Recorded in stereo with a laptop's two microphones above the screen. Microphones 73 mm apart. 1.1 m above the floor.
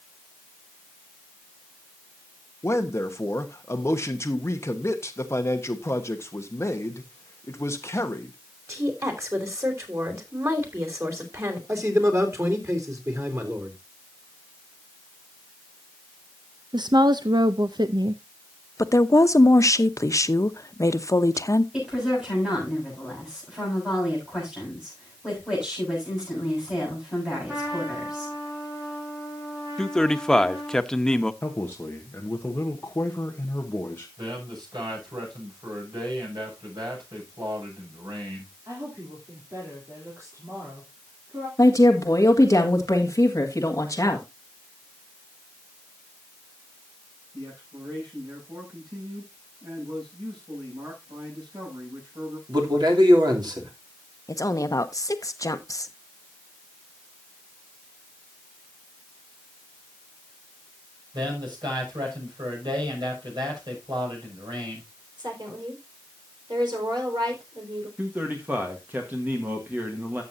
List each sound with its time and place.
2.6 s a man speaking: 40° left (ahead or behind), 1.2 m
8.7 s a woman speaking: 45° right (ahead or behind), 3.5 m
11.7 s a man speaking: 45° right (ahead or behind), 3.5 m
16.7 s a woman speaking: 85° right, 0.6 m
18.8 s a woman speaking: 45° left (ahead or behind), 0.8 m
21.7 s a woman speaking: 10° right (ahead or behind), 6.5 m
27.5 s a trumpet: 10° right (ahead or behind), 6.5 m
29.8 s a man speaking: 10° left (ahead or behind), 1.0 m
31.4 s a man speaking: 30° left (ahead or behind), 1.1 m
34.2 s a man speaking: 85° right, 7 m
38.7 s a woman speaking: 45° right (ahead or behind), 3 m
41.6 s a woman speaking: 45° left (ahead or behind), 1.8 m
47.3 s a man speaking: 75° right (ahead or behind), 7.5 m
52.5 s a man speaking: 75° right (ahead or behind), 3 m
54.3 s a woman speaking: 50° left (ahead or behind), 1.0 m
61.1 s a man speaking: 85° right, 6.5 m
65.2 s a woman speaking: 85° right, 4.5 m
68.0 s a man speaking: 25° right (ahead or behind), 1.4 m